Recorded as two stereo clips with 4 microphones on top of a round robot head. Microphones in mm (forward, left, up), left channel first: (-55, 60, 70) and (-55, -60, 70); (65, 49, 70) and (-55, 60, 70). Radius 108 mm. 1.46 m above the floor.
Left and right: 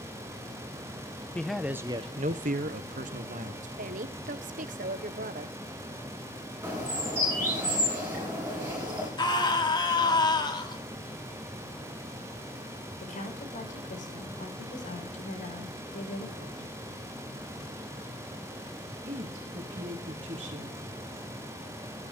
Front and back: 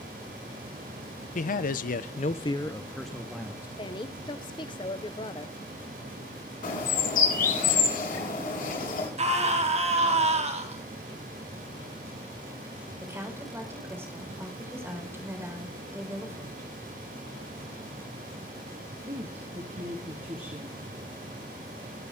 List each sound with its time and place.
1.4 s a man speaking: 10° left, 1.0 m; by 3.7 s 105° right, 1.6 m
3.8 s a woman speaking: 65° right, 0.7 m
6.6 s a bird: 15° right, 7 m
9.2 s a scream: 145° left, 4 m
13.0 s a woman speaking: 105° left, 6 m
19.1 s a woman speaking: 135° right, 1.9 m